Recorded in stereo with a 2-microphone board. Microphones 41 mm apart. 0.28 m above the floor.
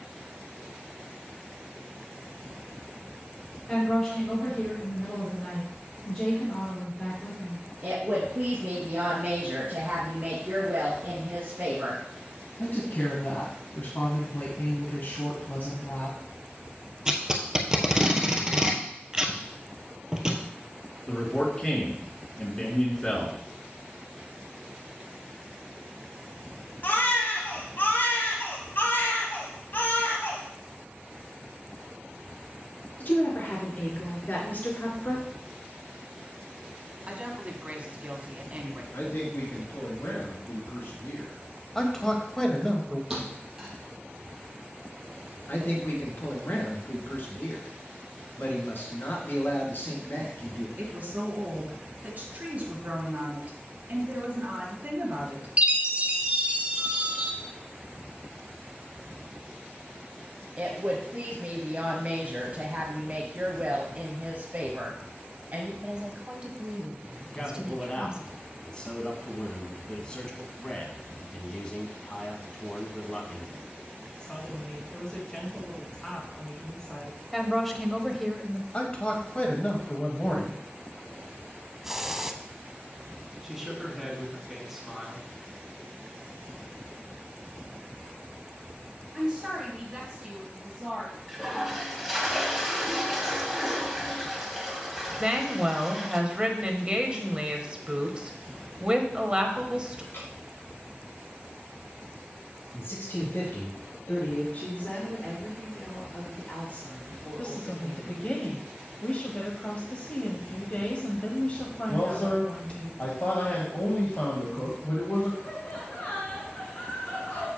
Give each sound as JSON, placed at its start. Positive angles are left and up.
{"t": 3.7, "sound": "a woman speaking", "side_deg": 30, "distance_m": 5.0}
{"t": 7.8, "sound": "a woman speaking", "side_deg": -50, "distance_m": 3.0}
{"t": 12.6, "sound": "a woman speaking", "side_deg": 50, "distance_m": 1.9}
{"t": 17.1, "sound": "tape being pulled", "side_deg": -15, "distance_m": 1.3}
{"t": 21.1, "sound": "a man speaking", "side_deg": 25, "distance_m": 3.5}
{"t": 26.8, "sound": "a baby crying", "side_deg": 50, "distance_m": 1.6}
{"t": 33.0, "sound": "a woman speaking", "side_deg": 50, "distance_m": 3.0}
{"t": 37.1, "sound": "a woman speaking", "side_deg": -35, "distance_m": 2.0}
{"t": 38.9, "sound": "a man speaking", "side_deg": 65, "distance_m": 3.5}
{"t": 41.8, "sound": "a man speaking", "side_deg": 10, "distance_m": 1.7}
{"t": 43.1, "sound": "a thud", "side_deg": -15, "distance_m": 4.0}
{"t": 45.5, "sound": "a man speaking", "side_deg": 55, "distance_m": 3.0}
{"t": 50.8, "sound": "a woman speaking", "side_deg": -40, "distance_m": 4.0}
{"t": 55.6, "sound": "a chime", "side_deg": -25, "distance_m": 1.4}
{"t": 60.6, "sound": "a woman speaking", "side_deg": -35, "distance_m": 1.3}
{"t": 65.8, "sound": "a woman speaking", "side_deg": -20, "distance_m": 1.5}
{"t": 67.3, "sound": "a man speaking", "side_deg": 25, "distance_m": 2.5}
{"t": 74.2, "sound": "a woman speaking", "side_deg": 20, "distance_m": 3.5}
{"t": 77.3, "sound": "a woman speaking", "side_deg": 5, "distance_m": 1.2}
{"t": 78.7, "sound": "a man speaking", "side_deg": 30, "distance_m": 1.7}
{"t": 81.8, "sound": "a hiss", "side_deg": -10, "distance_m": 0.6}
{"t": 83.4, "sound": "a man speaking", "side_deg": 0, "distance_m": 2.5}
{"t": 89.1, "sound": "a woman speaking", "side_deg": 0, "distance_m": 2.0}
{"t": 91.3, "sound": "a toilet flushing", "side_deg": 0, "distance_m": 1.8}
{"t": 95.2, "sound": "a woman speaking", "side_deg": -25, "distance_m": 1.4}
{"t": 100.1, "sound": "dripping", "side_deg": 60, "distance_m": 5.0}
{"t": 102.7, "sound": "a man speaking", "side_deg": 60, "distance_m": 4.0}
{"t": 104.5, "sound": "a woman speaking", "side_deg": 40, "distance_m": 3.5}
{"t": 107.4, "sound": "a woman speaking", "side_deg": 35, "distance_m": 1.2}
{"t": 111.9, "sound": "a man speaking", "side_deg": 40, "distance_m": 1.8}
{"t": 115.4, "sound": "laughter", "side_deg": 40, "distance_m": 2.5}